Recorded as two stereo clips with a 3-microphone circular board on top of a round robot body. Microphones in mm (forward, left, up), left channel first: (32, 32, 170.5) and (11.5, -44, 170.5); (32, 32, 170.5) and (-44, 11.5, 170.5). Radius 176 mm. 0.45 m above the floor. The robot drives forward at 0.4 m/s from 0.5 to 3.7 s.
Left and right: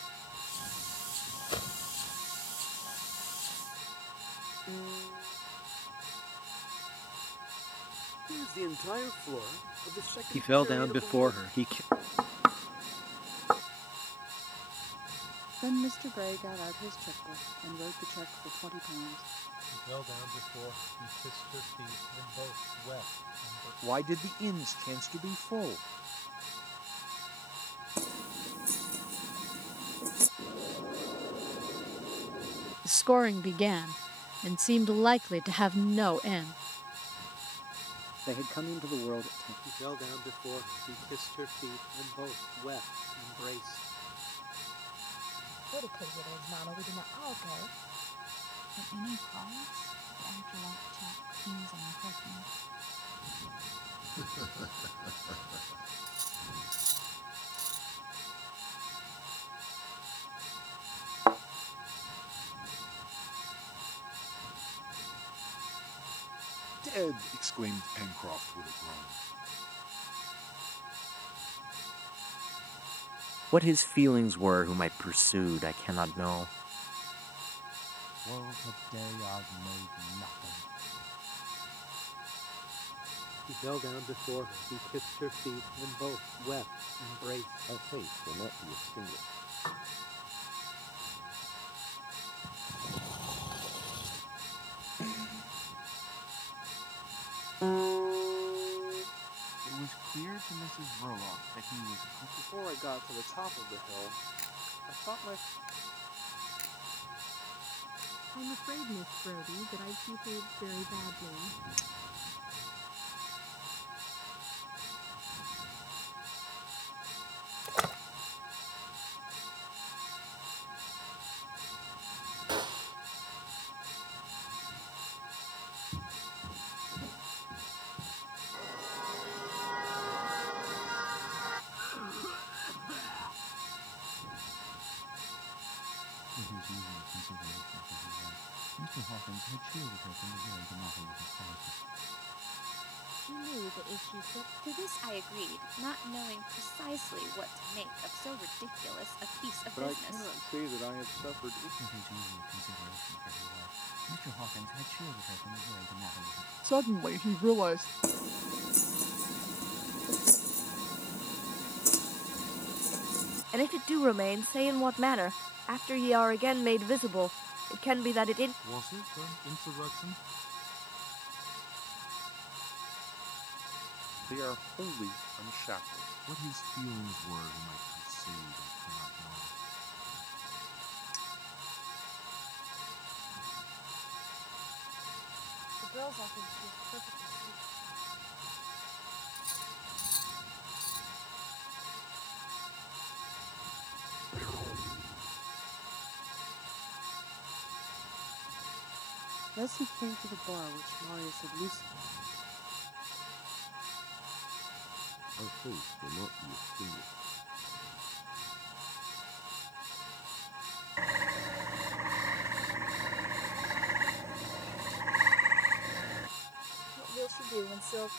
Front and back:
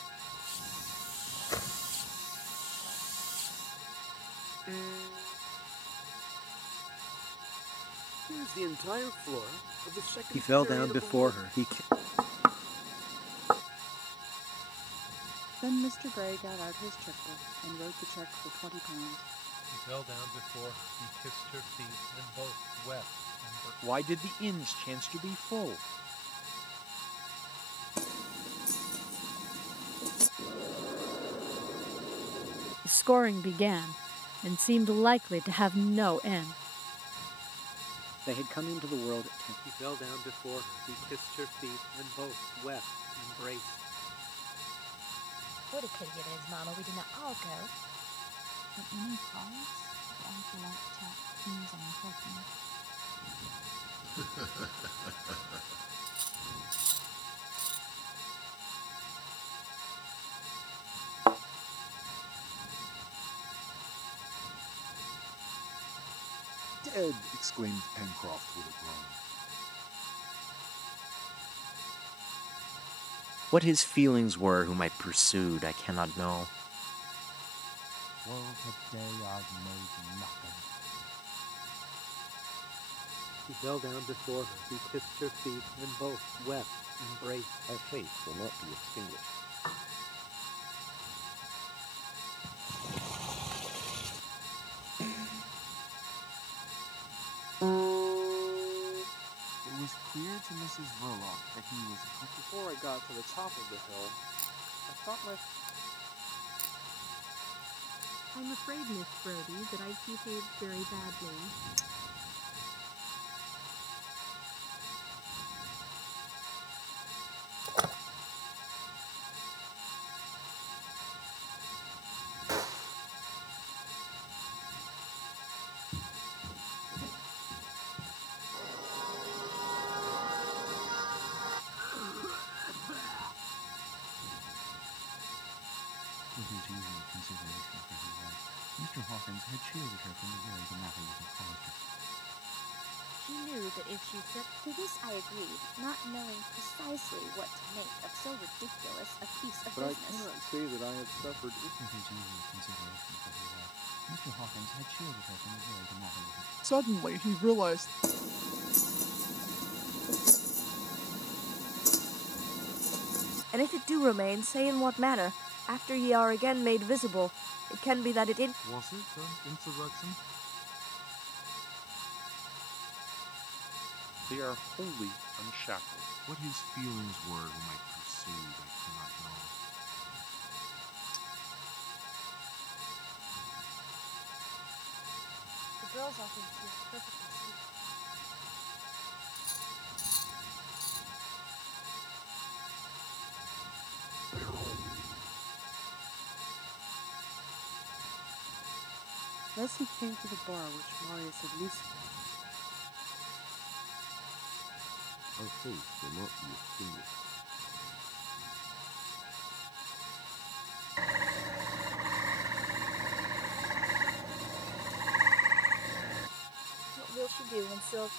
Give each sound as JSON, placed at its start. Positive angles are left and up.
{"t": 1.5, "sound": "a whoosh", "azimuth_deg": 60}
{"t": 4.7, "sound": "a piano", "azimuth_deg": 90}
{"t": 8.3, "sound": "a man speaking", "azimuth_deg": 135}
{"t": 10.3, "sound": "a man speaking", "azimuth_deg": 15}
{"t": 11.9, "sound": "knocking", "azimuth_deg": 175}
{"t": 15.6, "sound": "a woman speaking", "azimuth_deg": -125}
{"t": 19.7, "sound": "a man speaking", "azimuth_deg": 90}
{"t": 23.8, "sound": "a man speaking", "azimuth_deg": -95}
{"t": 28.0, "sound": "keys jangling", "azimuth_deg": -65}
{"t": 30.4, "sound": "an explosion", "azimuth_deg": 70}
{"t": 32.9, "sound": "a woman speaking", "azimuth_deg": -175}
{"t": 38.3, "sound": "a man speaking", "azimuth_deg": 85}
{"t": 39.6, "sound": "a man speaking", "azimuth_deg": 75}
{"t": 45.7, "sound": "a woman speaking", "azimuth_deg": 110}
{"t": 48.8, "sound": "a woman speaking", "azimuth_deg": 160}
{"t": 54.0, "sound": "laughter", "azimuth_deg": 105}
{"t": 56.1, "sound": "cutlery clinking", "azimuth_deg": -140}
{"t": 61.3, "sound": "a thud", "azimuth_deg": -140}
{"t": 66.8, "sound": "a man speaking", "azimuth_deg": 175}
{"t": 73.5, "sound": "a man speaking", "azimuth_deg": -85}
{"t": 78.2, "sound": "a man speaking", "azimuth_deg": 45}
{"t": 83.5, "sound": "a man speaking", "azimuth_deg": 135}
{"t": 87.7, "sound": "a man speaking", "azimuth_deg": 95}
{"t": 89.6, "sound": "a piano", "azimuth_deg": 45}
{"t": 92.4, "sound": "a sliding door", "azimuth_deg": 100}
{"t": 95.0, "sound": "a snare drum", "azimuth_deg": 135}
{"t": 97.6, "sound": "a guitar", "azimuth_deg": 160}
{"t": 99.7, "sound": "a man speaking", "azimuth_deg": 150}
{"t": 102.4, "sound": "a man speaking", "azimuth_deg": 40}
{"t": 104.4, "sound": "a camera shutter", "azimuth_deg": 175}
{"t": 108.3, "sound": "a woman speaking", "azimuth_deg": 130}
{"t": 111.8, "sound": "a clink", "azimuth_deg": 155}
{"t": 117.7, "sound": "a splash", "azimuth_deg": 170}
{"t": 122.5, "sound": "a gunshot", "azimuth_deg": -120}
{"t": 125.9, "sound": "footsteps", "azimuth_deg": -80}
{"t": 128.5, "sound": "a car horn", "azimuth_deg": 180}
{"t": 131.7, "sound": "a cough", "azimuth_deg": 145}
{"t": 136.4, "sound": "a man speaking", "azimuth_deg": 95}
{"t": 143.2, "sound": "a woman speaking", "azimuth_deg": 95}
{"t": 144.6, "sound": "a woman speaking", "azimuth_deg": 165}
{"t": 149.8, "sound": "a man speaking", "azimuth_deg": 150}
{"t": 151.8, "sound": "a man speaking", "azimuth_deg": -170}
{"t": 156.6, "sound": "a woman speaking", "azimuth_deg": -60}
{"t": 158.0, "sound": "keys jangling", "azimuth_deg": 35}
{"t": 163.5, "sound": "a woman speaking", "azimuth_deg": -155}
{"t": 168.6, "sound": "a man speaking", "azimuth_deg": 55}
{"t": 174.3, "sound": "a man speaking", "azimuth_deg": 80}
{"t": 176.3, "sound": "a man speaking", "azimuth_deg": 115}
{"t": 181.1, "sound": "a clink", "azimuth_deg": 20}
{"t": 185.8, "sound": "a woman speaking", "azimuth_deg": 55}
{"t": 189.3, "sound": "cutlery clinking", "azimuth_deg": 50}
{"t": 194.3, "sound": "an explosion", "azimuth_deg": 150}
{"t": 199.6, "sound": "a woman speaking", "azimuth_deg": -120}
{"t": 205.4, "sound": "a man speaking", "azimuth_deg": 50}
{"t": 211.0, "sound": "a bird", "azimuth_deg": -140}
{"t": 217.0, "sound": "a woman speaking", "azimuth_deg": 130}